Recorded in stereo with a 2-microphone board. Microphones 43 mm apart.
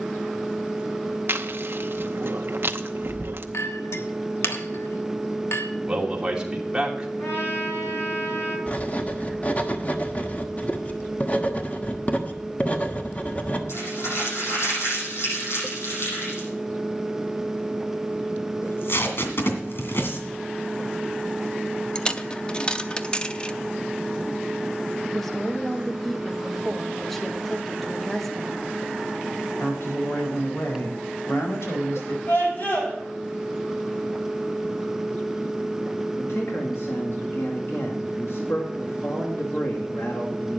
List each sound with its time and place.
1.3 s chewing: 60° right (ahead or behind), 0.8 m
3.5 s a clink: 80° left, 1.2 m
5.9 s a man speaking: 20° right (ahead or behind), 3 m
7.2 s a trumpet: 70° left (ahead or behind), 7.5 m
8.7 s writing: 35° left (ahead or behind), 1.2 m
13.7 s crumpling: 70° left (ahead or behind), 8.5 m
18.6 s tape being pulled: 60° left (ahead or behind), 2 m
21.9 s a dropped coin: 20° left (ahead or behind), 0.6 m
25.1 s a woman speaking: 5° left (ahead or behind), 1.6 m
29.6 s a woman speaking: 85° left, 5 m
32.3 s a scream: 45° left (ahead or behind), 7.5 m
36.1 s a man speaking: 70° left (ahead or behind), 2 m